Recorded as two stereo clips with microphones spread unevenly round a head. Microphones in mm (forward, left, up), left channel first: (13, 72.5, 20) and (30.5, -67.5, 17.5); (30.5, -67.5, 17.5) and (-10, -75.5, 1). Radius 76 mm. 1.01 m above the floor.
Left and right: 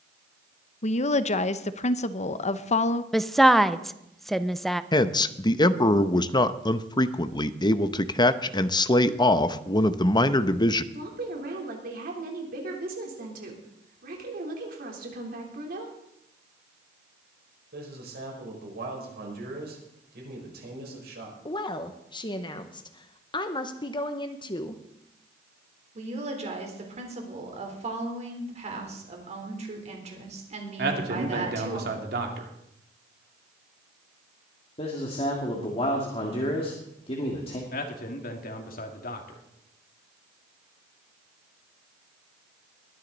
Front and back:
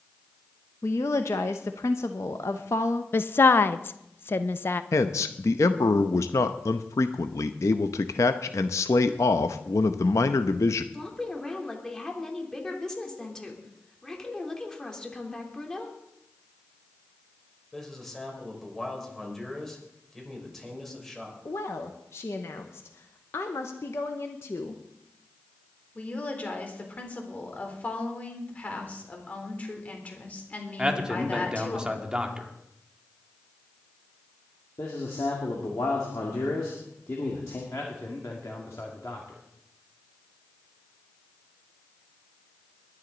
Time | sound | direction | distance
0.8 | a woman speaking | 60° left | 0.8 m
3.1 | a woman speaking | 10° left | 0.6 m
4.9 | a man speaking | 35° left | 0.7 m
10.9 | a woman speaking | 65° right | 3.5 m
17.7 | a man speaking | 70° right | 5.5 m
21.4 | a woman speaking | 50° left | 0.9 m
25.9 | a woman speaking | 40° right | 3.5 m
30.8 | a man speaking | 100° right | 2.5 m
34.8 | a man speaking | 45° left | 2 m
37.7 | a man speaking | 75° left | 2 m